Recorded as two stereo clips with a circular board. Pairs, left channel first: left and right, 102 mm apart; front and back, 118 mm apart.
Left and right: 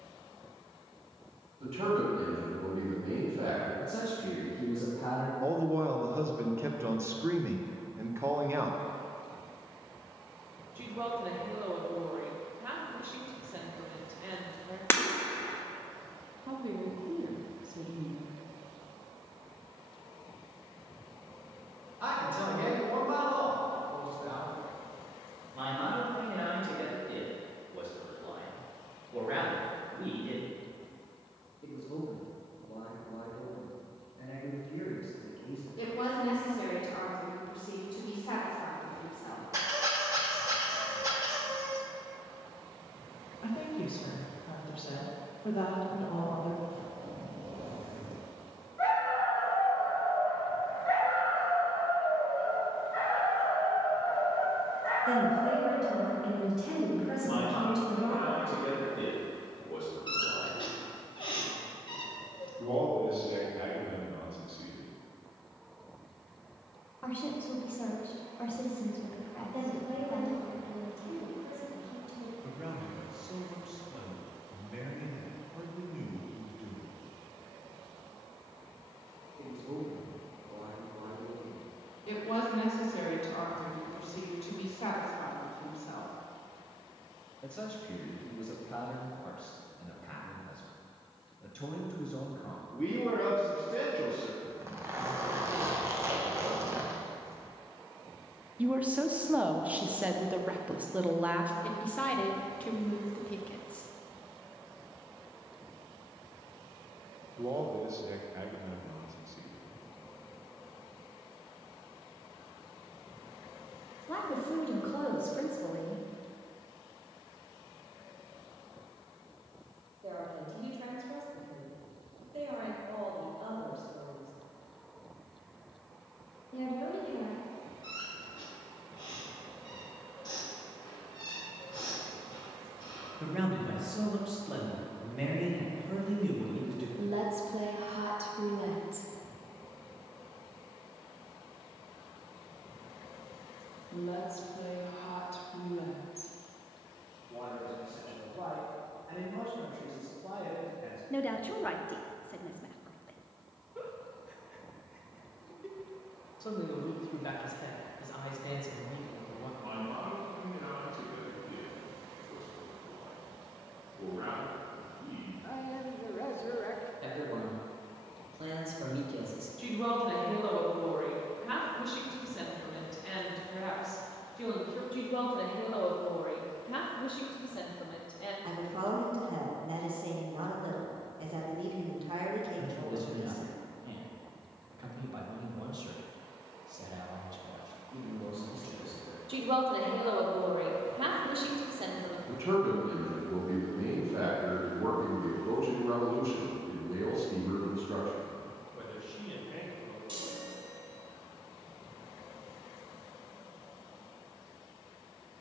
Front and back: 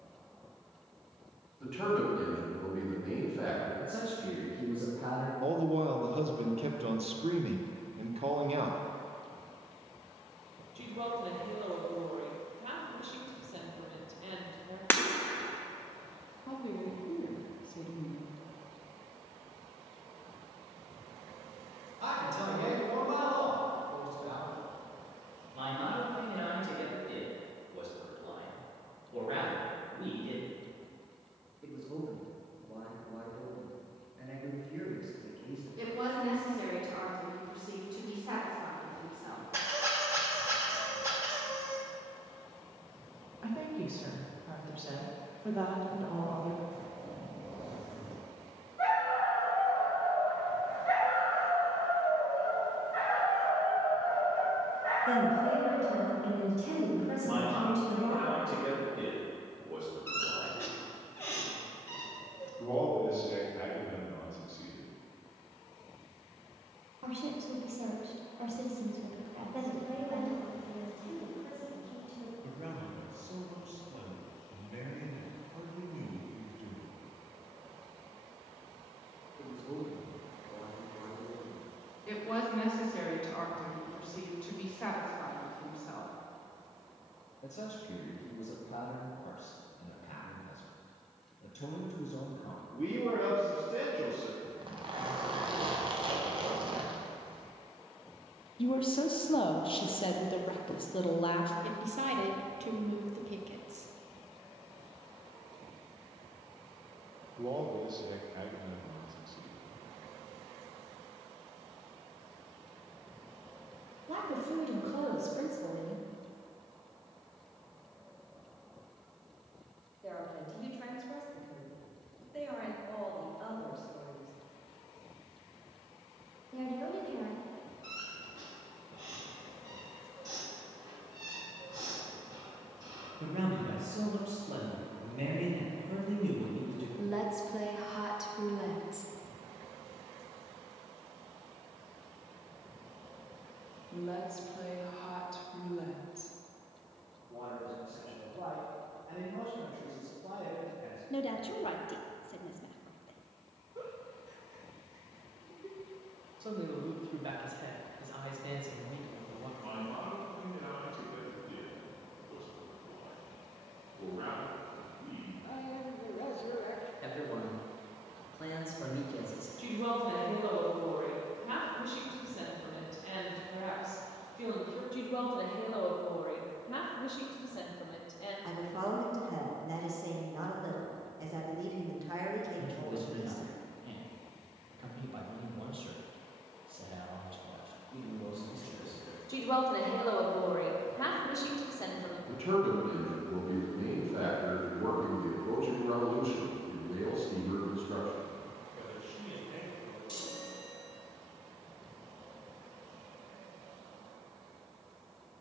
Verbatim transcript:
The turbine engine will be the main factor. At such period he was a pattern. All the while the husband kept on screaming and calling out. She dwelt in a halo of glory, not wishing to descend from it, and turn. How very queer, said he. I can tell you every one by law, boasted Alf. My model plane and I together did, was the reply. Or rather, we didn't. It was open, wide, wide open, and I grew furious as I gazed at it. It was necessary to Arthur, you perceive, to be satisfied with himself. I thank you, sir, Arthur said, for that and all other... Then the plane went on, and then Teddy presently My came to the rock. My model plane and I together did, was the reply. Through all this, Agamemnon succeeded. Our ships will be searched, our citizens will be pressed. Then the plane went on, and then Teddy presently came to the rock. The grounding was so splendid, Marion hardly knew what he was doing. It was open, wide, wide open. It was necessary to Arthur, you perceive, to be satisfied with himself. At such period he was a pattern parson and a pattern husband, atoning to his own crime. We were of substantial, sir. You are so slow, she said with a reckless little laugh, and decided to remove the pickets. To all this, Agamemnon succeeded. Lack of food and clothes, principally. There are plenty who transgress the code. They are in all the other stories. They are the only pair. The grounding got so much splendor, Marion hardly knew what he was doing. Let's play hot roulette. Let's play hot roulette. Water is an essential of life, and in most countries the supply of it depends... No doubt you're right, dear, said Miss Mackworth. Suddenly a loop threw back his head, his eyes dancing and winking over one. My model plane and I together did, was the reply. Or rather, we... I am the resurrection. Chapter one. Plans for nucleuses. She dwelt in a halo of glory, not wishing to descend from it, and perhaps feeling pure. She dwelt in a halo of glory, not wishing to descend from it, and... I would follow him to hell, and that is saying not a little, as I believe him entirely capable of doing so. And, accompanied by only one servant, set out on his quest. Even the most mischievous of them. She dwelt in a halo of glory, not wishing to descend from it. The turbine engine will be the main factor in working the approaching revolution in whale steamer construction. But if she and Hank go...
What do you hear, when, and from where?
1.6 s a man speaking: 95° right, 2.0 m
3.8 s a man speaking: 135° left, 1.0 m
5.4 s a man speaking: 155° right, 0.6 m
10.8 s a woman speaking: 160° right, 1.1 m
14.9 s breaking glass: 50° left, 0.6 m
16.5 s a woman speaking: 45° right, 0.6 m
22.0 s a man speaking: 160° right, 1.9 m
25.5 s a man speaking: 160° right, 2 m
31.6 s a man speaking: 95° left, 1.2 m
35.8 s a woman speaking: 130° left, 1.6 m
39.5 s a squeak: 125° right, 1.0 m
43.4 s a woman speaking: 110° left, 0.9 m
46.7 s a zipper: 110° right, 1.4 m
48.8 s a dog barking: 40° left, 1.3 m
55.1 s a woman speaking: 175° right, 1.2 m
57.2 s a man speaking: 120° left, 1.1 m
60.1 s a squeak: 65° left, 0.9 m
62.6 s a man speaking: 70° right, 1.8 m
67.0 s a woman speaking: 160° left, 1.0 m
69.5 s a woman speaking: 110° right, 2.0 m
72.4 s a man speaking: 175° right, 1.2 m
79.4 s a man speaking: 105° right, 1.6 m
82.1 s a woman speaking: 80° left, 1.4 m
87.4 s a man speaking: 15° left, 0.8 m
92.7 s a man speaking: 165° left, 1.4 m
94.4 s a zipper: 150° right, 0.6 m
98.6 s a woman speaking: 20° right, 0.5 m
101.6 s a woman speaking: 165° left, 0.7 m
107.4 s a man speaking: 140° right, 0.6 m
114.1 s a woman speaking: 160° left, 1.0 m
120.0 s a woman speaking: 95° right, 1.7 m
126.5 s a woman speaking: 95° left, 0.9 m
127.8 s a squeak: 130° left, 1.4 m
133.2 s a man speaking: 175° right, 1.6 m
137.0 s a woman speaking: 95° right, 0.7 m
143.9 s a woman speaking: 85° left, 1.0 m
147.3 s a man speaking: 150° right, 1.3 m
151.1 s a woman speaking: 20° left, 0.5 m
153.8 s a giggle: 155° right, 0.8 m
156.4 s a man speaking: 135° left, 0.9 m
159.6 s a man speaking: 145° right, 2 m
165.4 s a man speaking: 25° left, 0.6 m
167.0 s a man speaking: 70° right, 1.3 m
169.6 s a woman speaking: straight behind, 1.5 m
174.9 s a woman speaking: 50° left, 0.5 m
178.4 s a woman speaking: 120° right, 1.1 m
182.6 s a man speaking: 140° right, 1.0 m
187.9 s a man speaking: 110° right, 1.5 m
189.3 s a woman speaking: 60° right, 0.9 m
192.3 s a man speaking: 150° right, 1.5 m
198.7 s a man speaking: 175° right, 1.4 m
200.1 s a chime: 50° right, 0.8 m